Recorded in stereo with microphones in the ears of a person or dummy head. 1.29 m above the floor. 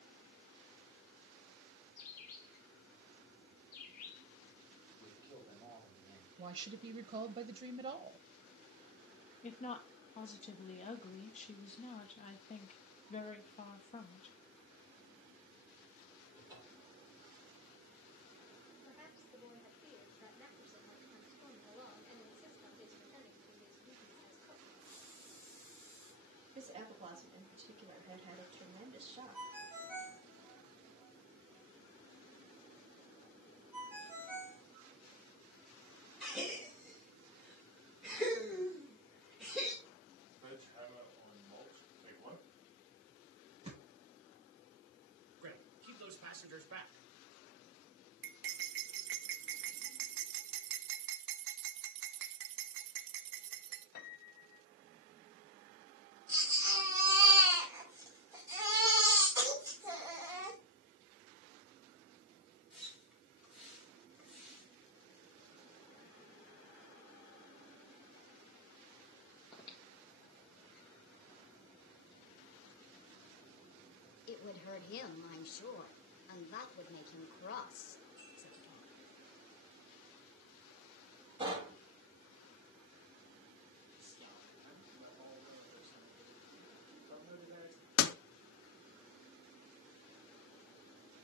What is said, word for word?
We killed them all in the end. Why should it be recalled by the dream at all? If not positively ugly, she was not, I think, very far from it. Perhaps the boy had fears that Mackerson might come storming along and insist on his returning to his duties as cook. Miss Appleblossom in particular had had a tremendous shock. Sledgehammer on malt. Take one. Great. Keep those passengers back. It would hurt him, I'm sure, and that would make him cross, said the dog.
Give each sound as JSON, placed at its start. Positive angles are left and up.
{"t": 2.0, "sound": "a bird", "side_deg": 50, "distance_m": 1.0}
{"t": 4.9, "sound": "a man speaking", "side_deg": -15, "distance_m": 6.0}
{"t": 6.4, "sound": "a woman speaking", "side_deg": -40, "distance_m": 0.6}
{"t": 9.4, "sound": "a woman speaking", "side_deg": 30, "distance_m": 1.0}
{"t": 16.4, "sound": "a cupboard door", "side_deg": -20, "distance_m": 4.0}
{"t": 18.9, "sound": "a woman speaking", "side_deg": 0, "distance_m": 4.0}
{"t": 24.8, "sound": "a hiss", "side_deg": 15, "distance_m": 6.0}
{"t": 26.6, "sound": "a woman speaking", "side_deg": -35, "distance_m": 1.9}
{"t": 29.3, "sound": "a ringtone", "side_deg": -10, "distance_m": 4.5}
{"t": 36.2, "sound": "a gasp", "side_deg": -5, "distance_m": 5.0}
{"t": 40.4, "sound": "hammering", "side_deg": -25, "distance_m": 5.0}
{"t": 45.4, "sound": "a man speaking", "side_deg": -70, "distance_m": 1.7}
{"t": 48.2, "sound": "cutlery clinking", "side_deg": -65, "distance_m": 0.7}
{"t": 54.0, "sound": "a piano", "side_deg": 50, "distance_m": 0.8}
{"t": 56.3, "sound": "a baby crying", "side_deg": -20, "distance_m": 2.5}
{"t": 62.7, "sound": "a splash", "side_deg": -5, "distance_m": 5.5}
{"t": 69.5, "sound": "breathing", "side_deg": 20, "distance_m": 1.4}
{"t": 74.3, "sound": "a woman speaking", "side_deg": 55, "distance_m": 0.9}
{"t": 78.2, "sound": "a chime", "side_deg": -10, "distance_m": 5.5}
{"t": 81.4, "sound": "knocking", "side_deg": -25, "distance_m": 2.0}
{"t": 84.0, "sound": "a man speaking", "side_deg": -30, "distance_m": 1.8}
{"t": 88.0, "sound": "a door slam", "side_deg": 75, "distance_m": 0.6}